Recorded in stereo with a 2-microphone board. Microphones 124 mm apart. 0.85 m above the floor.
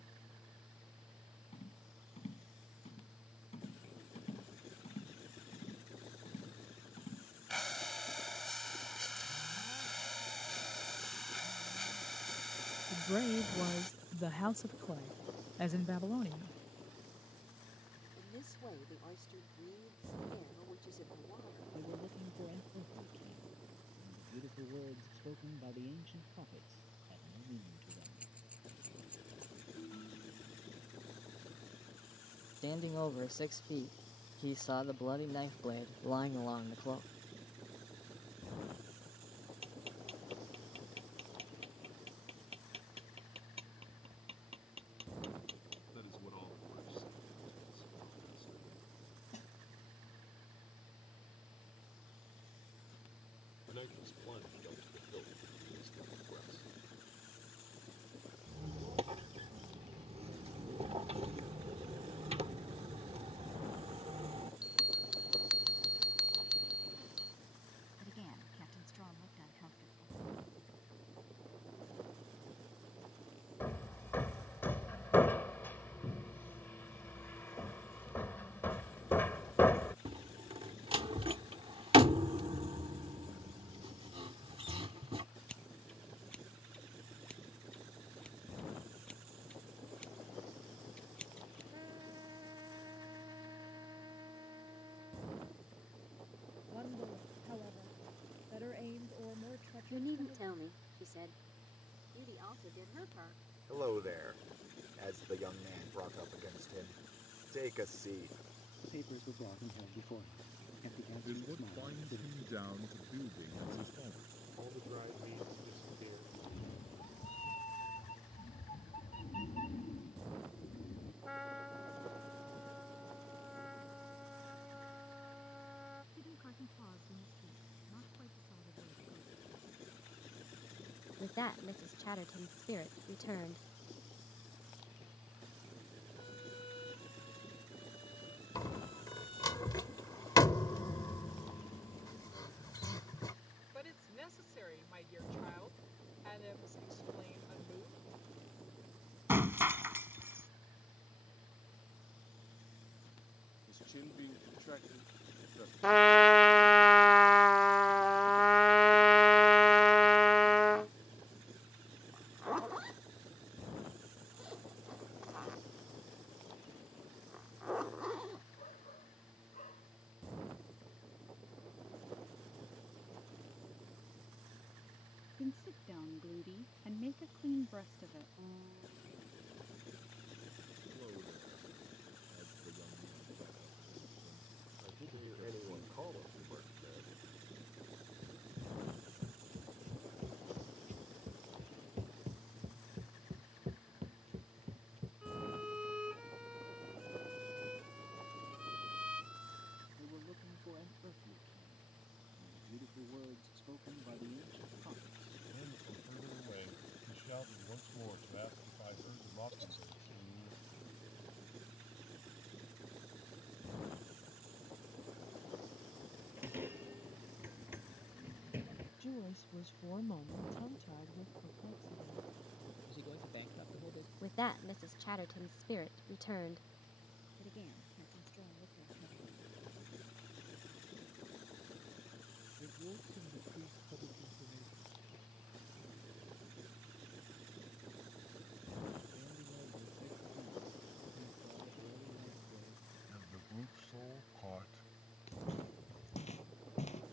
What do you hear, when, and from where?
1.5 s a rattle: 55° left (ahead or behind)
7.5 s breathing: centre (ahead or behind)
12.9 s a woman speaking: centre (ahead or behind)
18.2 s a woman speaking: 35° left (ahead or behind)
21.7 s a man speaking: 70° right (ahead or behind)
27.9 s keys jangling: 10° right (ahead or behind)
29.8 s a ringtone: 40° left (ahead or behind)
32.6 s a man speaking: 35° left (ahead or behind)
39.6 s ticking: 50° right (ahead or behind)
45.9 s a man speaking: 45° left (ahead or behind)
49.3 s a snare drum: 75° left (ahead or behind)
53.7 s a man speaking: 50° left (ahead or behind)
58.5 s a squeak: 55° right (ahead or behind)
64.6 s a bell: 5° right (ahead or behind)
68.0 s a woman speaking: 5° left (ahead or behind)
73.6 s hammering: 15° left (ahead or behind)
80.0 s a door slam: 50° right (ahead or behind)
85.5 s scissors: 10° left (ahead or behind)
91.7 s a trumpet: 35° right (ahead or behind)
96.7 s a woman speaking: 20° right (ahead or behind)
99.9 s a woman speaking: 30° right (ahead or behind)
102.1 s a woman speaking: 25° right (ahead or behind)
103.7 s a man speaking: 25° right (ahead or behind)
108.8 s a man speaking: 65° left (ahead or behind)
111.2 s a man speaking: 25° right (ahead or behind)
114.6 s a man speaking: 65° right (ahead or behind)
116.3 s a cat meowing: 70° left (ahead or behind)
121.2 s a trumpet: 5° right (ahead or behind)
126.1 s a woman speaking: 10° left (ahead or behind)
131.2 s a woman speaking: 30° left (ahead or behind)
136.2 s a violin: 50° left (ahead or behind)
138.6 s a door slam: 30° left (ahead or behind)
143.7 s a woman speaking: 5° left (ahead or behind)
149.3 s breaking glass: 20° right (ahead or behind)
153.7 s a man speaking: 35° left (ahead or behind)
155.8 s a trumpet: 5° left (ahead or behind)
162.1 s a zipper: 10° right (ahead or behind)
168.6 s a shout: 85° left
175.4 s a woman speaking: centre (ahead or behind)
178.4 s a piano: 65° right (ahead or behind)
180.9 s a man speaking: 50° right (ahead or behind)
184.8 s a man speaking: 20° right (ahead or behind)
188.2 s running footsteps: 85° right; by 195.1 s 60° right (ahead or behind)
195.2 s a violin: 10° right (ahead or behind)
200.0 s a man speaking: 50° right (ahead or behind)
205.5 s a man speaking: 60° left (ahead or behind)
209.5 s a giggle: 65° right (ahead or behind)
216.2 s a bell: 20° right (ahead or behind)
219.0 s a woman speaking: 55° left (ahead or behind)
222.9 s a man speaking: 45° left (ahead or behind)
224.2 s a woman speaking: 30° left (ahead or behind)
227.4 s a woman speaking: 60° left (ahead or behind)
232.6 s a man speaking: 30° right (ahead or behind)
239.2 s a man speaking: 75° right (ahead or behind)
243.1 s a man speaking: centre (ahead or behind)
245.3 s footsteps: 65° left (ahead or behind)